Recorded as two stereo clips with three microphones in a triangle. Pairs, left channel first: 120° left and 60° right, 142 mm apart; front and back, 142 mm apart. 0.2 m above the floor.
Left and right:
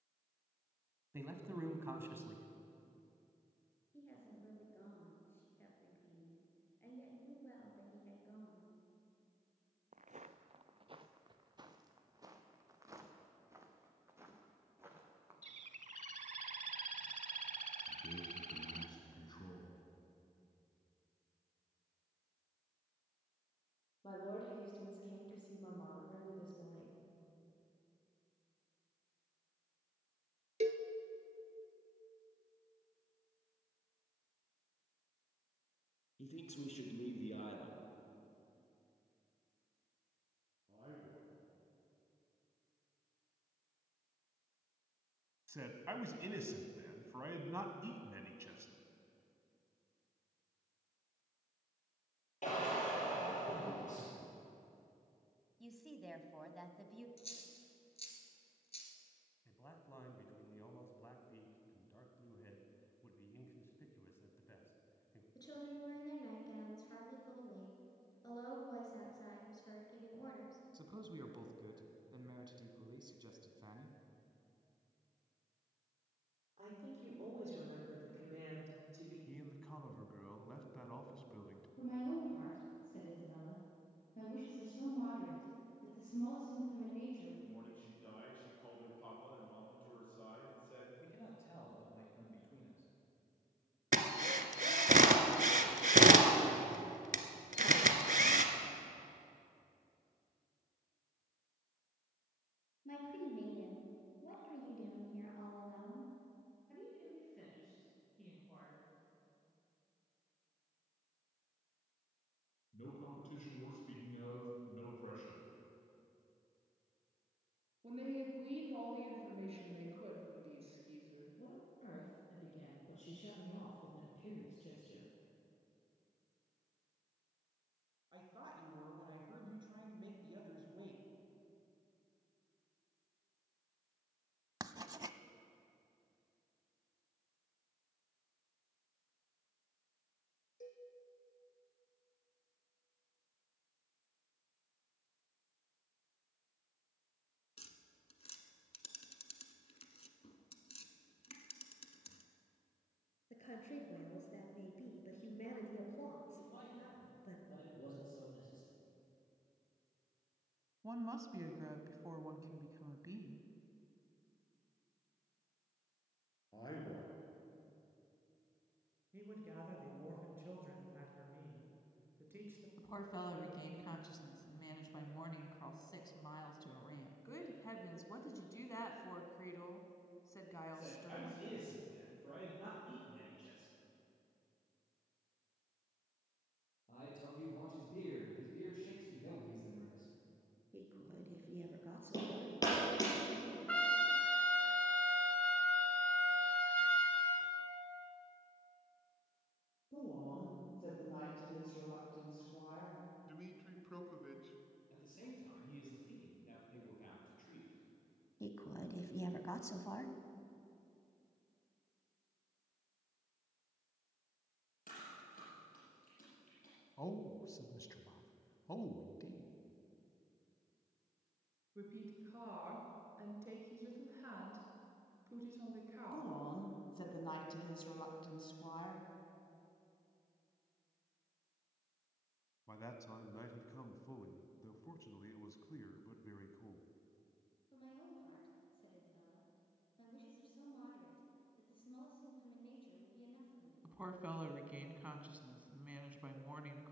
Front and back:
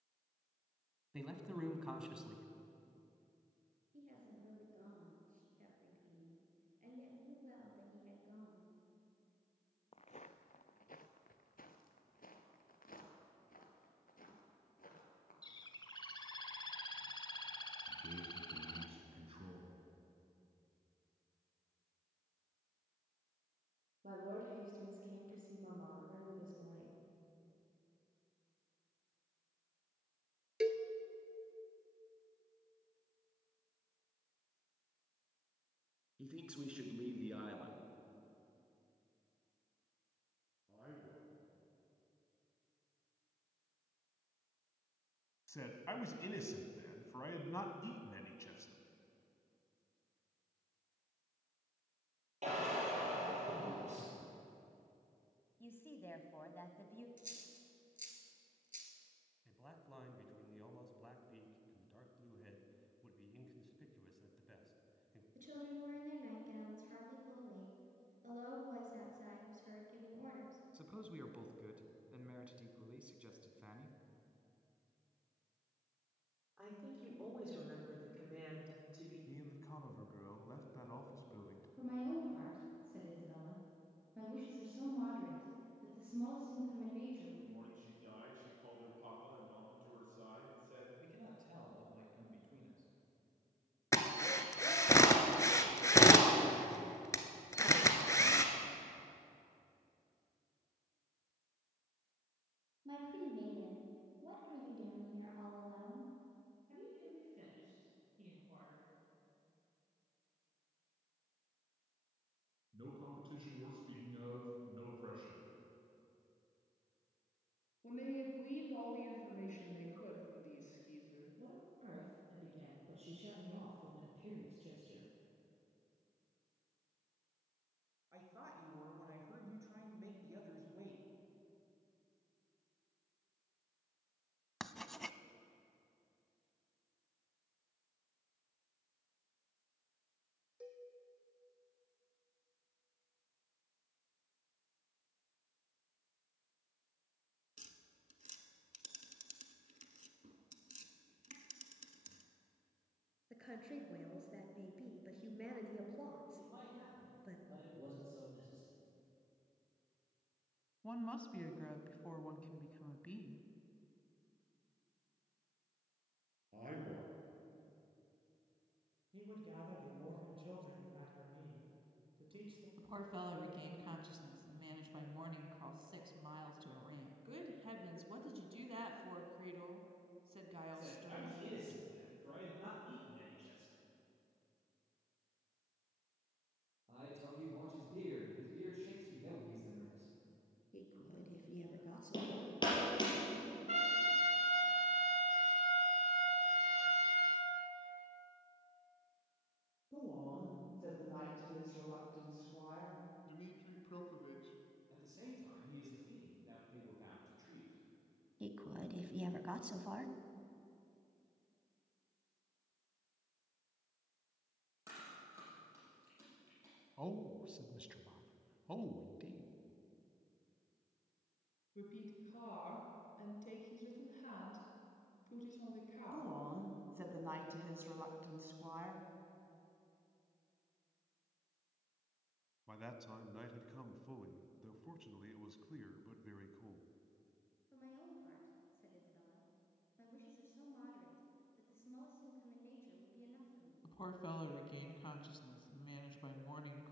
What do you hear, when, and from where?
1.1 s a man speaking: 105° right, 1.4 m
3.9 s a woman speaking: 165° right, 4.5 m
9.9 s footsteps: 40° right, 0.7 m; by 15.3 s 15° left, 3.5 m
15.4 s a bird: 50° right, 0.6 m
17.9 s a man speaking: 165° left, 1.8 m
24.0 s a woman speaking: 175° left, 5.5 m
30.6 s a cowbell: 95° right, 1.3 m
36.2 s a man speaking: 100° left, 2 m
40.7 s a man speaking: 95° right, 3 m
45.5 s a man speaking: 25° right, 1.0 m
52.4 s a drill: 145° left, 5.5 m
55.6 s a woman speaking: 30° left, 1.1 m
57.2 s a dropped coin: 165° left, 1.7 m
59.5 s a man speaking: 85° left, 1.6 m
65.3 s a woman speaking: straight behind, 3.5 m
70.7 s a man speaking: 100° right, 1.6 m
76.6 s a woman speaking: 100° right, 7.5 m
79.3 s a man speaking: 40° left, 1.6 m
81.8 s a woman speaking: 100° left, 3.5 m
87.4 s a man speaking: 160° right, 6.5 m
91.0 s a man speaking: 170° right, 4.5 m
93.9 s a drill: 65° right, 1.1 m
102.8 s a woman speaking: 125° left, 4.5 m
106.7 s a woman speaking: 150° right, 4.5 m
112.7 s a man speaking: 130° left, 3 m
117.8 s a woman speaking: 20° right, 4 m
121.4 s a woman speaking: 145° left, 2.5 m
128.1 s a woman speaking: 115° right, 3 m
134.6 s writing: 85° right, 0.5 m
140.6 s a cowbell: 100° left, 2.5 m
147.6 s tapping: 155° left, 1.0 m
153.3 s a woman speaking: 95° left, 3 m
156.4 s a man speaking: 105° left, 7.5 m
160.8 s a woman speaking: 65° right, 1.0 m
166.5 s a man speaking: straight behind, 3 m
169.1 s a man speaking: 135° right, 3.5 m
172.8 s a woman speaking: 160° left, 1.7 m
177.2 s a woman speaking: straight behind, 1.6 m
180.7 s a man speaking: 145° right, 4 m
186.9 s a man speaking: 140° left, 5 m
190.7 s a woman speaking: 15° left, 3 m
192.1 s hammering: 55° left, 4 m
193.7 s a trumpet: 160° right, 1.6 m
199.9 s a woman speaking: 75° left, 4 m
203.3 s a man speaking: 30° left, 2 m
204.9 s a man speaking: 115° left, 5.5 m
208.4 s a woman speaking: 115° left, 1.0 m
214.9 s chewing: 110° left, 7 m
217.0 s a man speaking: 110° left, 1.0 m
221.8 s a woman speaking: 10° left, 3.5 m
226.1 s a woman speaking: 115° left, 1.9 m
232.7 s a man speaking: 95° left, 1.0 m
237.7 s a woman speaking: 75° left, 4 m
243.8 s a woman speaking: 15° left, 1.3 m